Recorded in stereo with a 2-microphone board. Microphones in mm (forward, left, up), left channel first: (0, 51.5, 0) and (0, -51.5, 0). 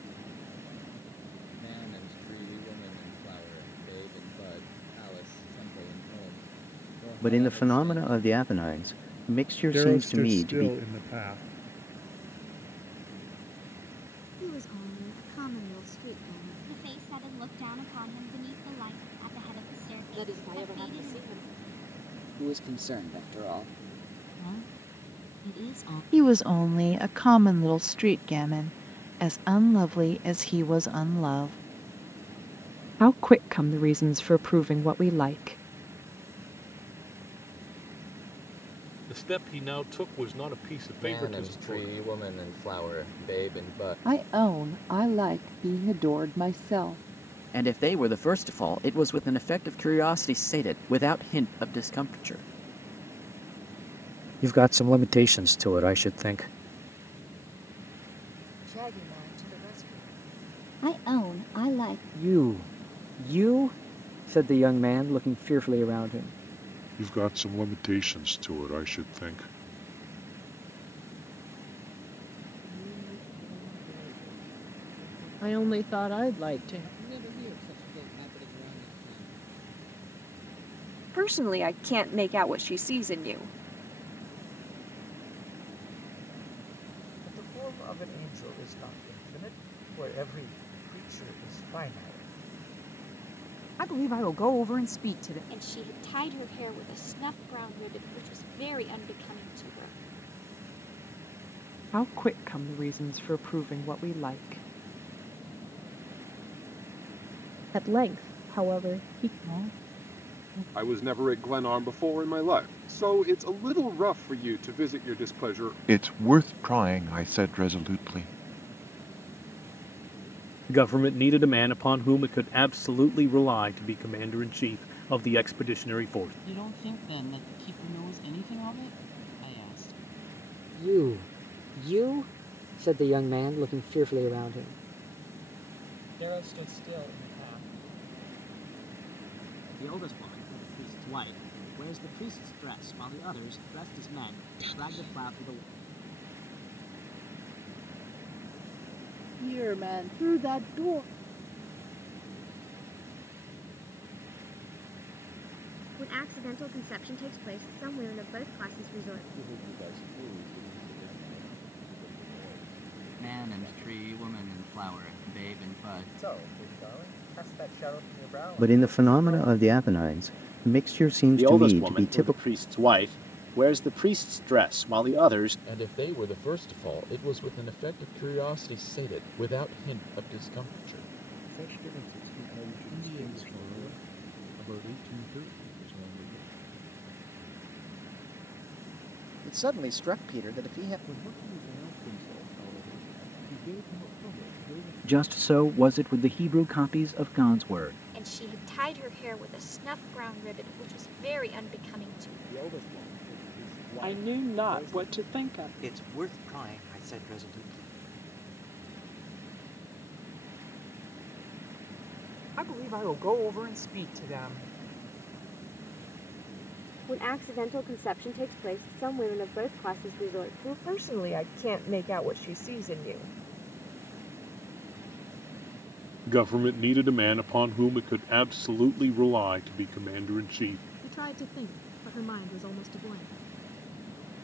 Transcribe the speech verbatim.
Man and tree, woman and flower, babe and bud, palace, temple and home. But in the phenomena of the Apennines, the mixture Darrow seems to me to be... in the path. He was only a common little street donor. The face that had looked down upon him beneath the light at the head of the staircase. That is if I ever happened to see him. Who was concerned, after all? Well, it is all. He was only a common little street gamin, as unlovely as he was unloved. How quick come the reasons for approving what we like. The step he now took was not a piece of favoritism. Man and tree, woman and flower, babe and bud. I own I like being adored myself. And if they were the first to fall, it was with an effect of curiosity sated, without hint of discomfiture. You've got some limitations to it, I should think. Shaggy Man to the rescue. I own I like... You. You? Said the young man, looking fearfully around him. You've got some limitations to it, I should think. I only thought I'd like to. Never hear of such a thing happening around this time. Personally, I can't make out what she sees in you. But the form of an angel is not infinite, where every creature is finite. I believe I will go over and speak to them. And she had tied her hair with a snuff brown ribbon, which was very unbecoming to her. How quick come the reasons for approving what we like. At length, however, he... I was never at Glenarm before in my life, so it's a little rough for you to visit your displeasure. It's worth trying, I said resolutely. The government needed a man upon whom it could absolutely rely to be commander-in-chief of the expeditionary force. You don't think, then, that the keeper knows anything of it? I asked. You? You? Said the young man, looking fearfully around him. Darrow stood still in the path. The oldest woman, the priest's wife, wears the priest's dress, while the others, dressed as men, drag the plow through the woods. Here, man, through that door. When accidental conception takes place, some women of both classes resort. Man and tree, woman and flower, babe and bud. So, baby darling, cast that shadow from your brow. But in the phenomena of the Apennines, the mixture seems the to me to be typical. The priest's wife wears the priest's dress, while the others... And if they were the first to fall, it was with an effect of curiosity sated, without hint of discomfiture. Such differences can call you to distinguish, moreover. About eighteen thirty was long ago. It suddenly struck Peter that if he had... When Hercules announced himself, however, he gave him a permit to build a... Just so was it with the Hebrew copies of God's Word. And she had tied her hair with a snuff brown ribbon, which was very unbecoming to her. The oldest one. I knew not what to think of. It's worth trying, I said resolutely. I believe I will go over and speak to them. When accidental conception takes place, some women of both classes resort to... Personally, I can't make out what she sees in you. Government needed a man upon whom it could absolutely rely to be commander-in-chief. He tried to think, but her mind was almost a blank.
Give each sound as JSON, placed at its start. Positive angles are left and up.
{"t": 1.6, "sound": "a man speaking", "side_deg": 45}
{"t": 7.2, "sound": "a man speaking", "side_deg": 20}
{"t": 9.7, "sound": "a man speaking", "side_deg": -30}
{"t": 14.4, "sound": "a woman speaking", "side_deg": 40}
{"t": 16.7, "sound": "a woman speaking", "side_deg": -65}
{"t": 20.2, "sound": "a woman speaking", "side_deg": -60}
{"t": 22.4, "sound": "a man speaking", "side_deg": -60}
{"t": 24.4, "sound": "a woman speaking", "side_deg": 75}
{"t": 26.1, "sound": "a woman speaking", "side_deg": -10}
{"t": 33.0, "sound": "a woman speaking", "side_deg": -5}
{"t": 39.1, "sound": "a man speaking", "side_deg": 5}
{"t": 41.0, "sound": "a man speaking", "side_deg": 40}
{"t": 44.0, "sound": "a woman speaking", "side_deg": -40}
{"t": 47.5, "sound": "a man speaking", "side_deg": 25}
{"t": 54.4, "sound": "a man speaking", "side_deg": -30}
{"t": 58.7, "sound": "a woman speaking", "side_deg": -35}
{"t": 60.8, "sound": "a woman speaking", "side_deg": 55}
{"t": 62.1, "sound": "a man speaking", "side_deg": -20}
{"t": 67.0, "sound": "a man speaking", "side_deg": -5}
{"t": 72.6, "sound": "a woman speaking", "side_deg": -20}
{"t": 75.4, "sound": "a woman speaking", "side_deg": 10}
{"t": 77.0, "sound": "a man speaking", "side_deg": -60}
{"t": 81.1, "sound": "a woman speaking", "side_deg": -20}
{"t": 87.2, "sound": "a man speaking", "side_deg": 35}
{"t": 93.8, "sound": "a woman speaking", "side_deg": 30}
{"t": 95.5, "sound": "a woman speaking", "side_deg": 70}
{"t": 101.9, "sound": "a woman speaking", "side_deg": 20}
{"t": 107.7, "sound": "a woman speaking", "side_deg": -35}
{"t": 109.4, "sound": "a woman speaking", "side_deg": -65}
{"t": 110.8, "sound": "a man speaking", "side_deg": -25}
{"t": 115.9, "sound": "a man speaking", "side_deg": -15}
{"t": 120.7, "sound": "a man speaking", "side_deg": 30}
{"t": 126.5, "sound": "a woman speaking", "side_deg": 70}
{"t": 130.8, "sound": "a man speaking", "side_deg": -65}
{"t": 136.2, "sound": "a man speaking", "side_deg": -70}
{"t": 139.8, "sound": "a man speaking", "side_deg": 50}
{"t": 144.6, "sound": "whispering", "side_deg": -80}
{"t": 149.4, "sound": "a woman speaking", "side_deg": -30}
{"t": 156.0, "sound": "a woman speaking", "side_deg": -15}
{"t": 159.3, "sound": "a man speaking", "side_deg": -45}
{"t": 163.2, "sound": "a man speaking", "side_deg": -15}
{"t": 166.2, "sound": "a man speaking", "side_deg": 30}
{"t": 168.6, "sound": "a man speaking", "side_deg": -25}
{"t": 171.4, "sound": "a man speaking", "side_deg": -50}
{"t": 175.7, "sound": "a man speaking", "side_deg": 60}
{"t": 181.5, "sound": "a man speaking", "side_deg": 20}
{"t": 182.9, "sound": "a man speaking", "side_deg": -75}
{"t": 189.4, "sound": "a man speaking", "side_deg": -45}
{"t": 191.1, "sound": "a man speaking", "side_deg": 15}
{"t": 195.0, "sound": "a man speaking", "side_deg": -20}
{"t": 198.1, "sound": "a woman speaking", "side_deg": 0}
{"t": 202.5, "sound": "a man speaking", "side_deg": 25}
{"t": 204.0, "sound": "a woman speaking", "side_deg": -60}
{"t": 205.8, "sound": "a man speaking", "side_deg": 0}
{"t": 212.6, "sound": "a woman speaking", "side_deg": -25}
{"t": 217.1, "sound": "a woman speaking", "side_deg": 20}
{"t": 220.8, "sound": "a woman speaking", "side_deg": 25}
{"t": 226.3, "sound": "a man speaking", "side_deg": -50}
{"t": 231.0, "sound": "a woman speaking", "side_deg": 45}